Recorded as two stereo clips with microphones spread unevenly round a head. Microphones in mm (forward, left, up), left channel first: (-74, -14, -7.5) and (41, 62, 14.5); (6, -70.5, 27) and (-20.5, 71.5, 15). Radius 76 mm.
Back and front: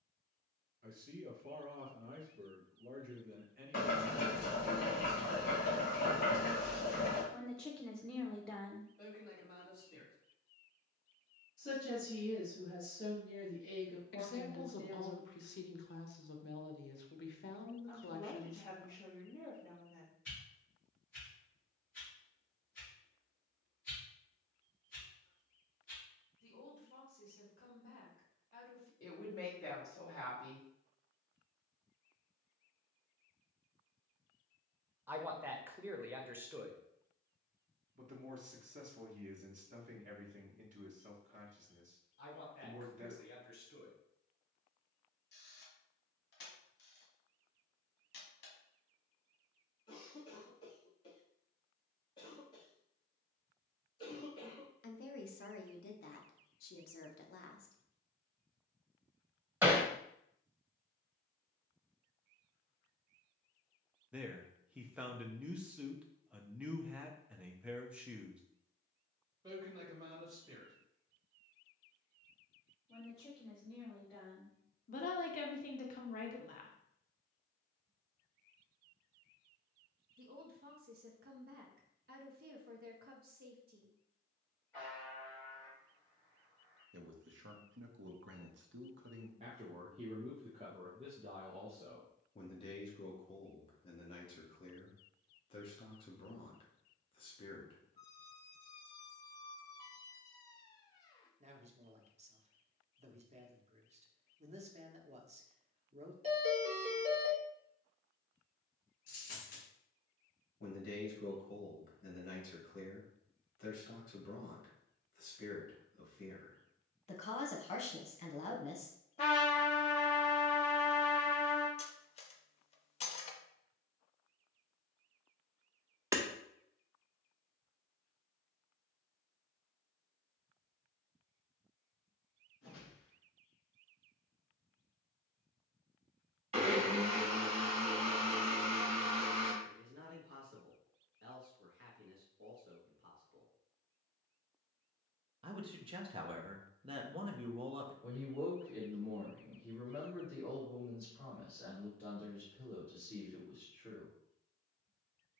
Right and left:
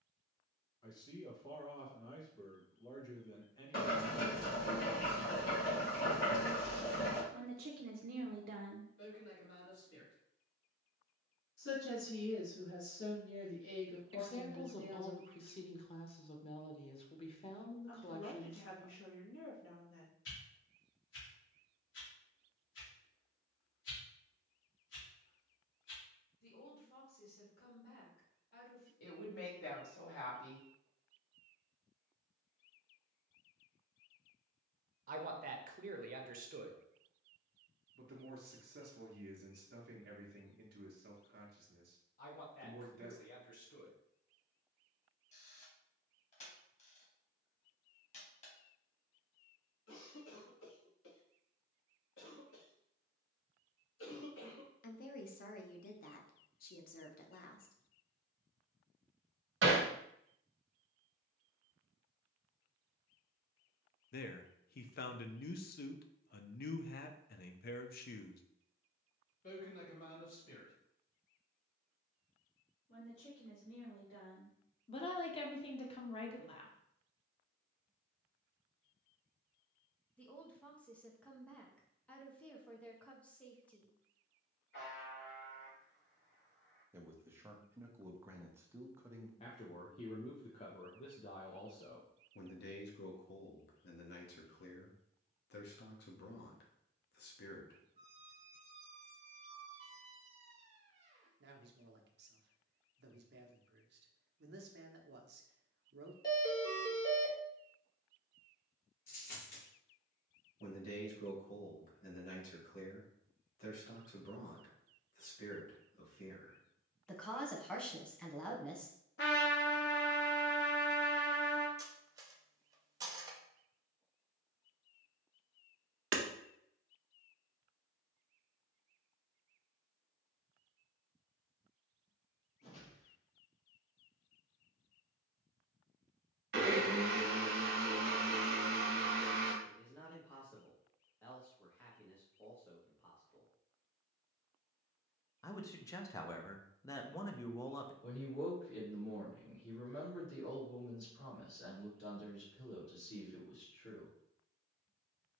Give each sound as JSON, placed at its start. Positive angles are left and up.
{"t": 0.8, "sound": "a man speaking", "azimuth_deg": -10, "distance_m": 0.9}
{"t": 3.7, "sound": "boiling", "azimuth_deg": -110, "distance_m": 2.0}
{"t": 7.3, "sound": "a woman speaking", "azimuth_deg": 130, "distance_m": 0.5}
{"t": 9.0, "sound": "a man speaking", "azimuth_deg": -75, "distance_m": 2.0}
{"t": 11.6, "sound": "a woman speaking", "azimuth_deg": -85, "distance_m": 1.7}
{"t": 14.1, "sound": "a woman speaking", "azimuth_deg": -135, "distance_m": 0.8}
{"t": 17.9, "sound": "a woman speaking", "azimuth_deg": -80, "distance_m": 1.4}
{"t": 20.2, "sound": "a whoosh", "azimuth_deg": -65, "distance_m": 1.7}
{"t": 26.4, "sound": "a woman speaking", "azimuth_deg": -105, "distance_m": 2.0}
{"t": 29.0, "sound": "a woman speaking", "azimuth_deg": -75, "distance_m": 2.5}
{"t": 35.1, "sound": "a man speaking", "azimuth_deg": 115, "distance_m": 0.8}
{"t": 38.0, "sound": "a man speaking", "azimuth_deg": 70, "distance_m": 0.8}
{"t": 42.2, "sound": "a man speaking", "azimuth_deg": -115, "distance_m": 2.0}
{"t": 45.3, "sound": "a camera shutter", "azimuth_deg": -125, "distance_m": 1.6}
{"t": 49.9, "sound": "a cough", "azimuth_deg": -80, "distance_m": 1.7}
{"t": 54.8, "sound": "a woman speaking", "azimuth_deg": -115, "distance_m": 0.7}
{"t": 59.6, "sound": "hammering", "azimuth_deg": 105, "distance_m": 1.0}
{"t": 64.1, "sound": "a man speaking", "azimuth_deg": -55, "distance_m": 0.5}
{"t": 69.4, "sound": "a man speaking", "azimuth_deg": -35, "distance_m": 1.6}
{"t": 72.9, "sound": "a woman speaking", "azimuth_deg": -70, "distance_m": 2.0}
{"t": 74.9, "sound": "a woman speaking", "azimuth_deg": -135, "distance_m": 0.6}
{"t": 80.2, "sound": "a woman speaking", "azimuth_deg": 5, "distance_m": 0.8}
{"t": 84.7, "sound": "a buzzer", "azimuth_deg": -75, "distance_m": 2.5}
{"t": 86.9, "sound": "a man speaking", "azimuth_deg": 25, "distance_m": 0.7}
{"t": 89.4, "sound": "a man speaking", "azimuth_deg": -25, "distance_m": 0.6}
{"t": 92.3, "sound": "a man speaking", "azimuth_deg": -95, "distance_m": 0.8}
{"t": 98.0, "sound": "a squeak", "azimuth_deg": 145, "distance_m": 0.7}
{"t": 101.4, "sound": "a man speaking", "azimuth_deg": 80, "distance_m": 0.8}
{"t": 106.2, "sound": "a doorbell", "azimuth_deg": -20, "distance_m": 1.4}
{"t": 109.1, "sound": "a dropped coin", "azimuth_deg": -105, "distance_m": 2.5}
{"t": 110.6, "sound": "a man speaking", "azimuth_deg": -115, "distance_m": 1.9}
{"t": 117.1, "sound": "a woman speaking", "azimuth_deg": -165, "distance_m": 1.0}
{"t": 119.2, "sound": "a trumpet", "azimuth_deg": -90, "distance_m": 1.0}
{"t": 121.8, "sound": "cutlery clinking", "azimuth_deg": 170, "distance_m": 0.6}
{"t": 126.1, "sound": "hammering", "azimuth_deg": 100, "distance_m": 0.6}
{"t": 132.6, "sound": "a whoosh", "azimuth_deg": -125, "distance_m": 2.0}
{"t": 136.5, "sound": "a blender", "azimuth_deg": 75, "distance_m": 1.1}
{"t": 139.6, "sound": "a man speaking", "azimuth_deg": 0, "distance_m": 1.1}
{"t": 145.4, "sound": "a man speaking", "azimuth_deg": -15, "distance_m": 0.5}
{"t": 148.0, "sound": "a man speaking", "azimuth_deg": -65, "distance_m": 2.5}